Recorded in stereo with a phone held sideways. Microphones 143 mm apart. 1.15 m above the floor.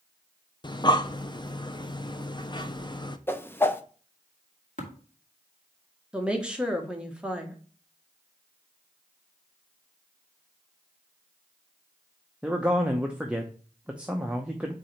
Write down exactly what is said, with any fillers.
So make sure when you fire. They were gone and would forget, but somehow he couldn't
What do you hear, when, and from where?
0.6 s breathing: 30° left (ahead or behind), 0.5 m
3.3 s a whoosh: 15° left (ahead or behind), 0.5 m
4.8 s tapping: 65° left (ahead or behind), 2.5 m
6.1 s a woman speaking: 5° right (ahead or behind), 1.2 m
12.4 s a man speaking: 5° right (ahead or behind), 0.8 m